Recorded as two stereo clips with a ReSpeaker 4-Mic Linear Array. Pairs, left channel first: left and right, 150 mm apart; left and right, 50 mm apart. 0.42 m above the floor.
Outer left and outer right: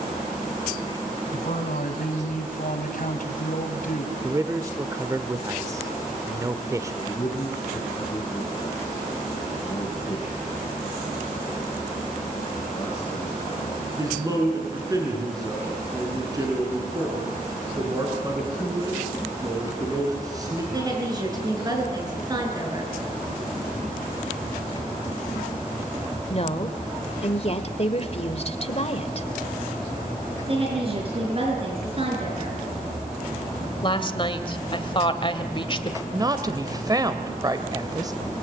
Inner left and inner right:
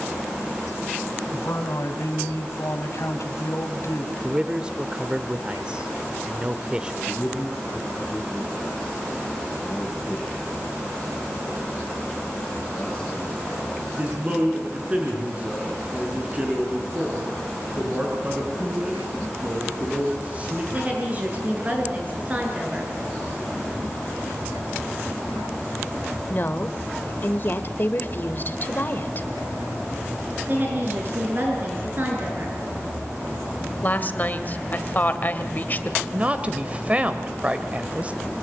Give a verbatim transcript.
The rivers were covered with ice, and no fish. His mode defended his uh, and would get over forward. So Mars kind of two minutes, mode to go. I had these just keep other things besides over. No, and yet they refused to buy it. They had these just keep other things besides over. Last night I thought I had reached the... Not to be found, cried Candace.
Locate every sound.
1.3 s a man speaking: 65° left (ahead or behind), 3.5 m
4.2 s a man speaking: 20° right (ahead or behind), 1.2 m
7.0 s a man speaking: 20° left (ahead or behind), 6 m
14.0 s a man speaking: 25° right (ahead or behind), 6 m
20.7 s a woman speaking: 25° right (ahead or behind), 7 m
26.3 s a woman speaking: 40° left (ahead or behind), 1.8 m
30.5 s a woman speaking: 40° right (ahead or behind), 5.5 m
33.8 s a woman speaking: 35° left (ahead or behind), 2.0 m
36.1 s a woman speaking: 25° right (ahead or behind), 1.9 m